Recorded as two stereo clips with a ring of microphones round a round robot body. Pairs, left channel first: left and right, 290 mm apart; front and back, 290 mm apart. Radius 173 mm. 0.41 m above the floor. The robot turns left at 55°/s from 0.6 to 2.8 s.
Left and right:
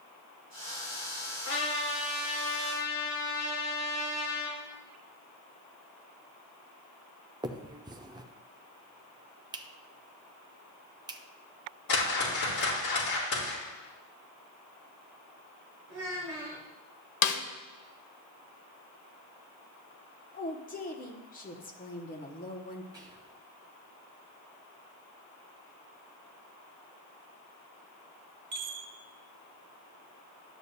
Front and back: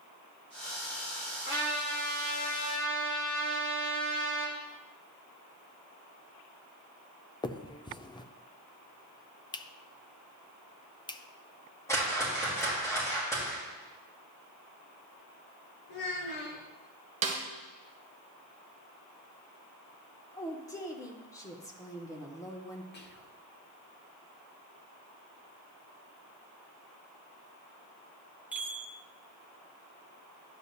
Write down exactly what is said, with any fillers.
Oh, Davy, she exclaimed in a low one.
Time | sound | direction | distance
1.4 | a trumpet | 110° left | 2.5 m
7.4 | a finger snap | 45° right | 0.5 m
11.9 | a whoosh | 80° left | 2.5 m
15.9 | a child speaking | 45° right | 1.9 m
17.2 | a snare drum | 110° left | 0.8 m
20.3 | a woman speaking | 70° left | 1.1 m
22.9 | whispering | 20° right | 1.2 m
28.5 | a chime | 95° right | 1.2 m